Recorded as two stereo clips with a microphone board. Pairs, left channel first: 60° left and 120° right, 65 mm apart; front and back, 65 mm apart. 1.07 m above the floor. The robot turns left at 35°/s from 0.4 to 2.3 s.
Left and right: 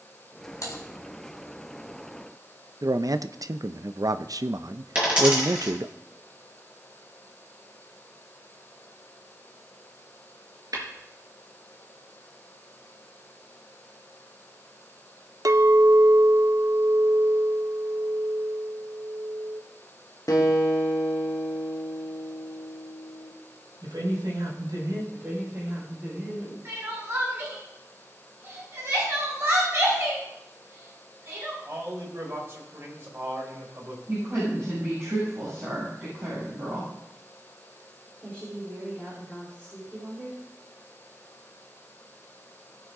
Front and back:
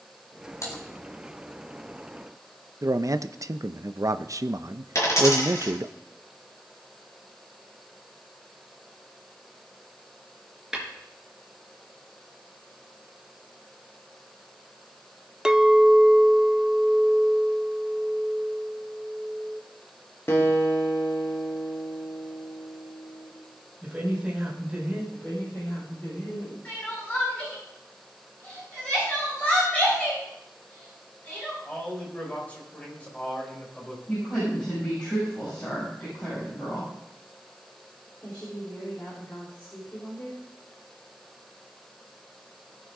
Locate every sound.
0.6 s typing on a keyboard: 35° left, 4 m; by 0.8 s 30° left, 4 m
2.8 s a man speaking: 145° right, 0.5 m
5.0 s a dropped coin: 45° right, 5 m
10.7 s tapping: 100° right, 4 m
15.4 s a clink: 100° right, 0.6 m
20.3 s a guitar: 45° left, 1.7 m
23.8 s a man speaking: 105° right, 4.5 m
25.1 s a man speaking: 55° right, 4.5 m
26.6 s crying: 70° right, 6.5 m
31.6 s a man speaking: 70° right, 4 m
34.1 s a woman speaking: 75° right, 6 m
38.2 s a woman speaking: 60° right, 4 m